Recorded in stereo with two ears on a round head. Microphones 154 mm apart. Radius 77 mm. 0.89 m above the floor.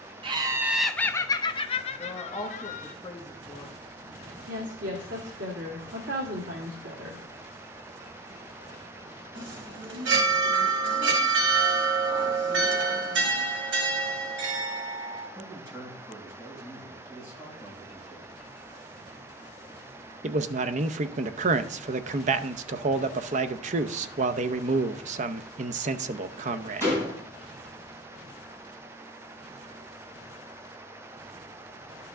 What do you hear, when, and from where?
0.2 s laughter: 30° right (ahead or behind), 0.7 m; by 2.9 s 45° left (ahead or behind), 1.7 m
2.0 s a woman speaking: 20° left (ahead or behind), 1.2 m
4.5 s a woman speaking: 80° right, 1.7 m
9.3 s a chime: 75° right (ahead or behind), 3.5 m
15.3 s a man speaking: 15° right (ahead or behind), 5.5 m
20.2 s a man speaking: 45° right (ahead or behind), 0.6 m
26.8 s a door slam: 15° right (ahead or behind), 6.5 m